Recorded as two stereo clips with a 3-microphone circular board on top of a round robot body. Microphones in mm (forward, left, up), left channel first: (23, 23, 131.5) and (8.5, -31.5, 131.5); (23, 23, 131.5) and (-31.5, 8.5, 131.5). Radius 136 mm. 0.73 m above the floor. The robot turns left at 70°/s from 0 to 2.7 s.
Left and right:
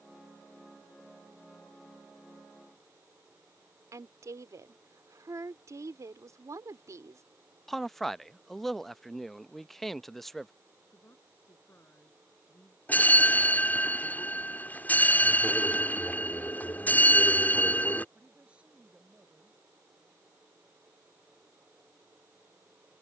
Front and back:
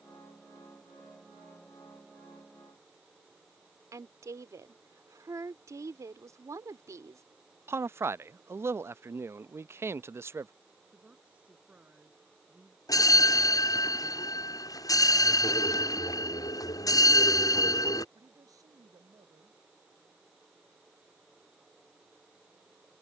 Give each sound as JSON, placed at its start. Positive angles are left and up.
{"t": 3.9, "sound": "a woman speaking", "azimuth_deg": -135}
{"t": 7.7, "sound": "a man speaking", "azimuth_deg": 160}
{"t": 10.9, "sound": "a woman speaking", "azimuth_deg": 125}
{"t": 12.9, "sound": "a bell", "azimuth_deg": 10}
{"t": 18.1, "sound": "a man speaking", "azimuth_deg": -175}